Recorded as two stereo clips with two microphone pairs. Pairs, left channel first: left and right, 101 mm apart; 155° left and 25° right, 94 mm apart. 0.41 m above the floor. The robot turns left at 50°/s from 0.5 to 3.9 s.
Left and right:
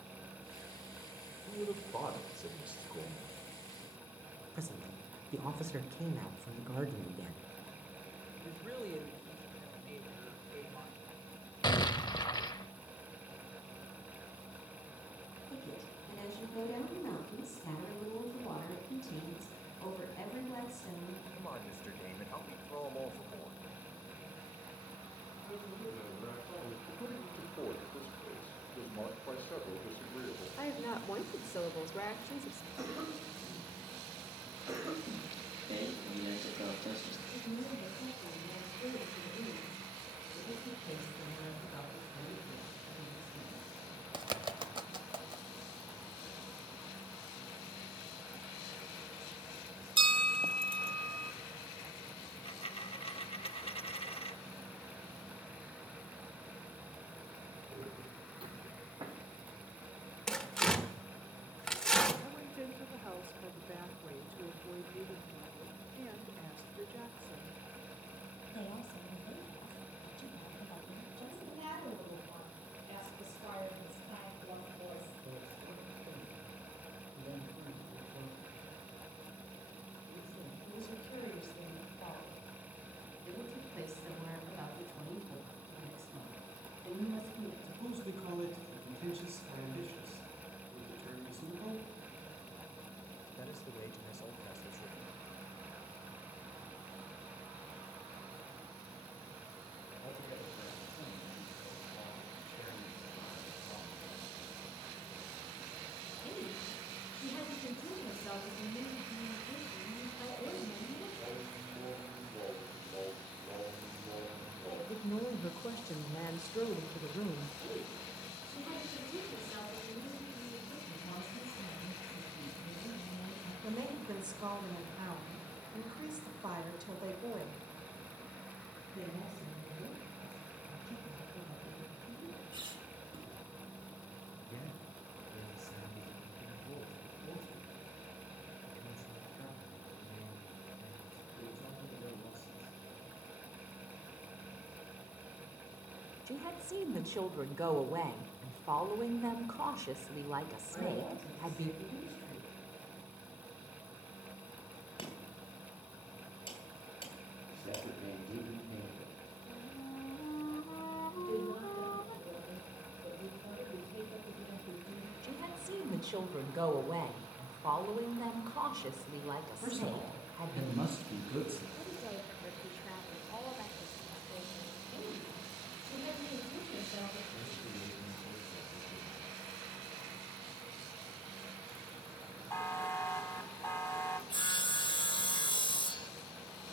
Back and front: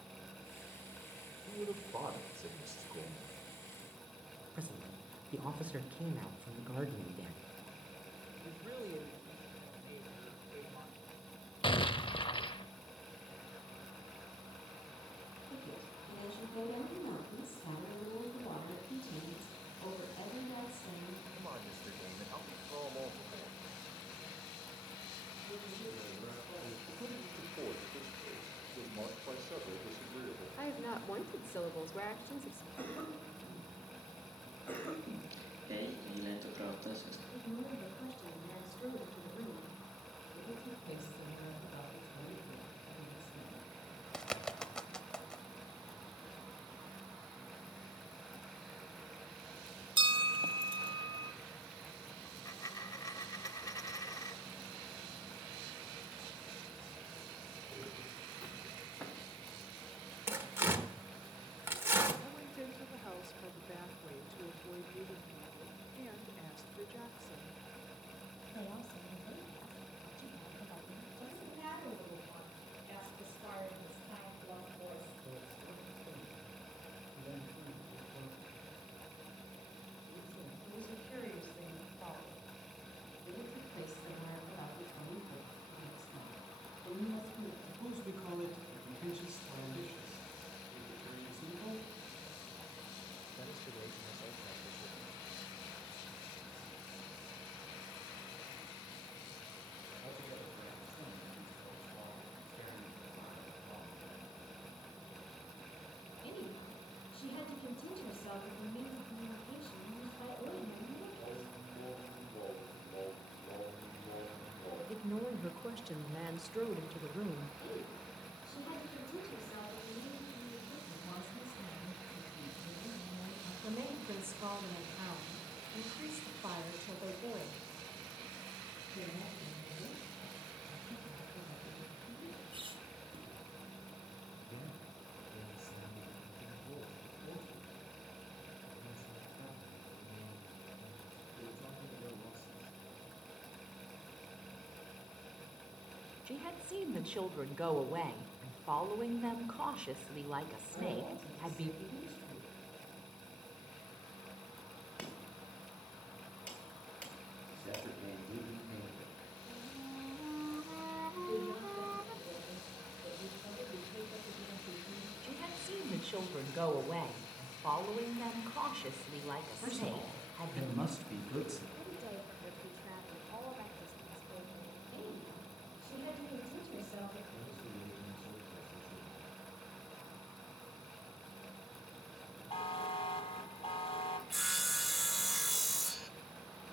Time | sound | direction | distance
1.5 | a man speaking | 30° left | 1.1 m
4.5 | a man speaking | 80° right | 1.2 m
8.4 | a woman speaking | 45° right | 1.3 m
11.6 | an explosion | 135° left | 0.6 m
15.5 | a woman speaking | 150° left | 3.5 m
21.3 | a man speaking | 25° left | 1.1 m
25.4 | a man speaking | 165° right | 3 m
26.9 | a man speaking | 25° left | 1.3 m
30.6 | a woman speaking | 120° left | 1.3 m
32.8 | a cough | 140° right | 2.5 m
35.1 | singing | 80° right | 3.5 m
37.3 | a woman speaking | 100° left | 5 m
40.3 | a woman speaking | 165° left | 4 m
44.1 | a bird | 125° right | 0.8 m
50.0 | a bell | 55° right | 0.5 m
52.2 | a dropped coin | 105° left | 0.6 m
57.7 | footsteps | 120° right | 2 m
60.3 | tearing paper | 10° left | 1.2 m
62.2 | a woman speaking | 125° right | 0.9 m
68.5 | a woman speaking | 115° left | 3 m
71.2 | a woman speaking | 100° right | 8.5 m
75.2 | a man speaking | 85° right | 8 m
80.6 | a woman speaking | 80° left | 2.5 m
83.2 | a woman speaking | 155° right | 4 m
87.6 | a man speaking | 105° right | 4.5 m
93.4 | a man speaking | 135° left | 1.3 m
100.0 | a man speaking | 140° left | 6 m
106.2 | a woman speaking | 165° left | 4.5 m
111.2 | singing | 170° right | 5 m
114.9 | a woman speaking | 65° left | 1.1 m
117.6 | a woman speaking | 155° right | 6 m
120.9 | a woman speaking | 90° left | 4 m
123.6 | a woman speaking | 80° right | 1.9 m
128.9 | a woman speaking | 140° right | 6 m
132.5 | a squeak | 50° right | 1.9 m
134.4 | a man speaking | 150° left | 5.5 m
141.4 | a man speaking | 85° left | 4.5 m
146.3 | a woman speaking | 95° right | 0.8 m
150.7 | a man speaking | 165° left | 6.5 m
155.0 | chopping | 80° left | 2.5 m
157.5 | a man speaking | 85° right | 6 m
159.5 | a flute | 55° left | 0.6 m
161.2 | a woman speaking | 115° right | 8 m
165.2 | a woman speaking | 105° right | 1.4 m
169.6 | a man speaking | 110° right | 3 m
171.8 | a woman speaking | 5° left | 1.0 m
174.9 | a woman speaking | 75° right | 6.5 m
177.3 | a man speaking | 130° left | 3.5 m
182.5 | a buzzer | 155° left | 1.1 m
184.3 | sawing | 65° left | 0.5 m